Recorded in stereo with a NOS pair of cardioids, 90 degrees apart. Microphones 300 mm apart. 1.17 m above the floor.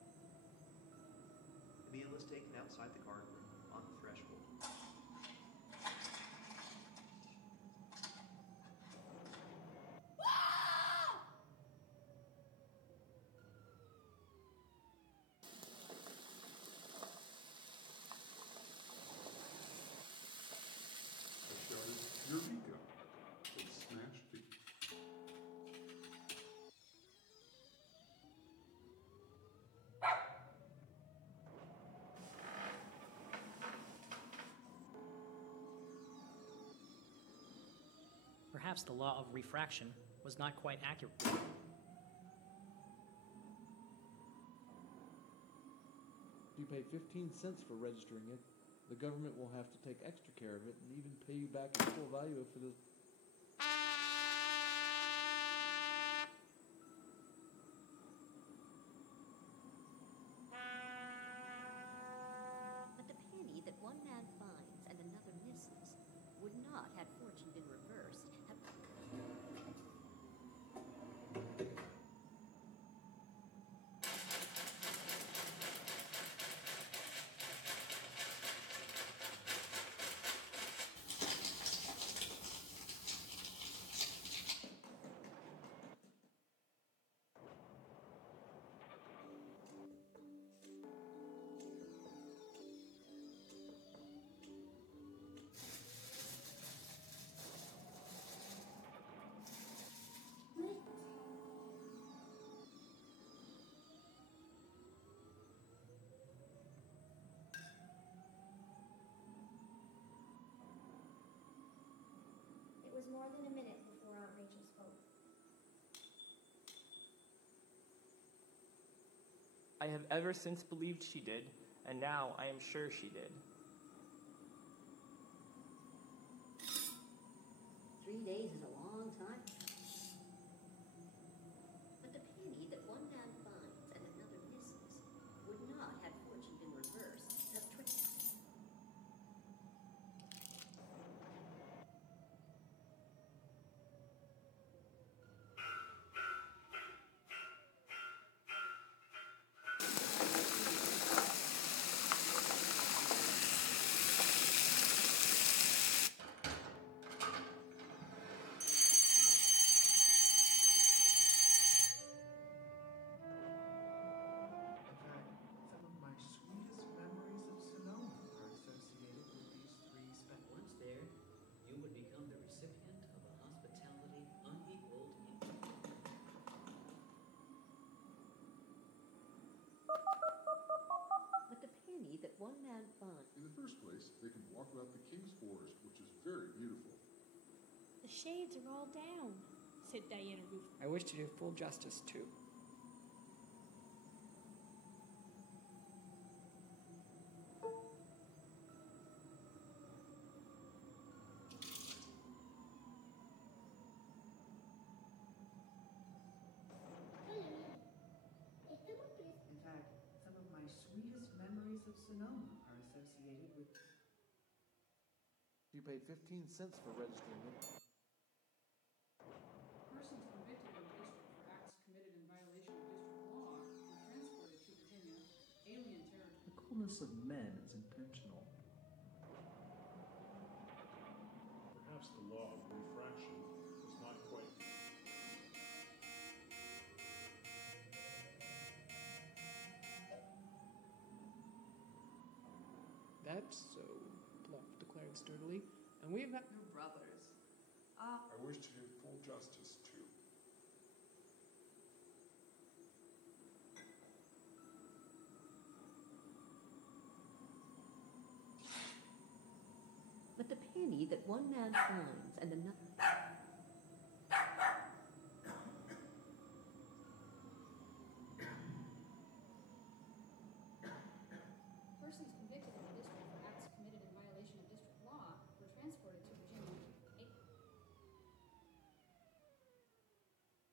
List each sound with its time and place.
1.9 s a man speaking: 60° left, 1.9 m
4.6 s knocking: 10° left, 6.5 m
10.2 s a scream: 25° left, 2.5 m
15.4 s frying: 15° right, 0.7 m
21.5 s a man speaking: 60° left, 3 m
23.4 s typing on a keyboard: 70° left, 8 m
30.0 s a dog barking: 5° right, 4 m
32.2 s a crack: 25° right, 1.7 m
38.5 s a man speaking: 55° right, 0.6 m
41.2 s a door slam: 60° left, 7.5 m
46.6 s a man speaking: 20° left, 0.5 m
51.7 s a door slam: 40° left, 0.6 m
53.6 s a trumpet: 60° left, 0.6 m
60.5 s a trumpet: 20° right, 1.5 m
63.0 s a woman speaking: 70° right, 0.8 m
68.6 s a drawer: 5° right, 4 m
74.0 s a rattle: straight ahead, 5.5 m
81.0 s crumpling: 20° left, 5 m
84.6 s running footsteps: 30° left, 4 m
89.2 s a piano: 30° right, 4.5 m
95.5 s crumpling: 10° left, 5.5 m
100.5 s a child speaking: 15° left, 3.5 m
107.5 s a clink: 65° left, 1.5 m
112.8 s a woman speaking: 35° left, 5.5 m
115.9 s a squeak: 55° left, 4 m
119.8 s a woman speaking: 10° right, 0.6 m
126.6 s dishes clattering: 45° right, 1.1 m
128.0 s a woman speaking: 10° left, 3.5 m
129.5 s tape being pulled: 60° left, 2 m
132.0 s a woman speaking: 35° left, 3 m
136.8 s a dropped coin: 45° left, 1.7 m
140.2 s crumpling: 5° left, 0.6 m
145.6 s hammering: 70° left, 8 m
149.8 s frying: 60° left, 0.5 m
156.2 s a sliding door: 65° right, 2.5 m
158.6 s a fire alarm: 25° right, 4 m
162.0 s a flute: 65° right, 0.9 m
164.9 s a woman speaking: 65° left, 3 m
170.5 s a man speaking: 45° right, 4 m
175.4 s running footsteps: 60° right, 4 m
179.9 s a phone buzzing: 15° right, 1.2 m
181.5 s a woman speaking: 5° right, 0.7 m
183.3 s a man speaking: 15° left, 2 m
188.0 s a woman speaking: 20° right, 0.9 m
190.8 s a man speaking: 25° right, 0.7 m
197.6 s dishes clattering: 15° left, 0.7 m
201.5 s crumpling: 10° left, 7.5 m
207.2 s a child speaking: 50° left, 6.5 m
209.5 s a woman speaking: 65° left, 6 m
213.7 s a clink: 30° left, 7 m
215.7 s a man speaking: 10° right, 1.0 m
217.6 s a chime: 55° right, 1.3 m
219.9 s a woman speaking: 30° left, 2.5 m
226.5 s a man speaking: 5° left, 1.4 m
231.7 s a man speaking: 15° left, 4 m
234.6 s an alarm clock: 20° right, 2.5 m
240.1 s a cowbell: 60° left, 1.3 m
243.2 s a woman speaking: 25° right, 0.8 m
246.5 s a woman speaking: 55° left, 2 m
248.3 s a man speaking: 10° left, 3 m
253.8 s a clink: 60° left, 5 m
258.6 s tearing paper: 15° left, 5.5 m
260.4 s a woman speaking: 55° right, 0.6 m
261.7 s a dog barking: 50° left, 1.8 m
265.4 s a cough: 45° left, 6.5 m
272.0 s a woman speaking: 15° left, 4.5 m
276.2 s a cupboard door: 60° right, 0.8 m